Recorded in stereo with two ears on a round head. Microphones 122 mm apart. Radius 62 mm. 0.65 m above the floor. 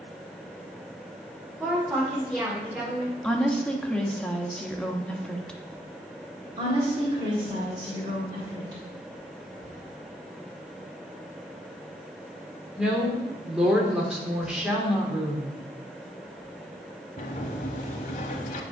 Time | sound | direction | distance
1.6 | a woman speaking | centre (ahead or behind) | 2.5 m
3.2 | a woman speaking | 5° left (ahead or behind) | 0.9 m
6.6 | a woman speaking | 30° right (ahead or behind) | 1.9 m
12.8 | a woman speaking | 5° right (ahead or behind) | 1.4 m
17.2 | a sliding door | 50° left (ahead or behind) | 0.8 m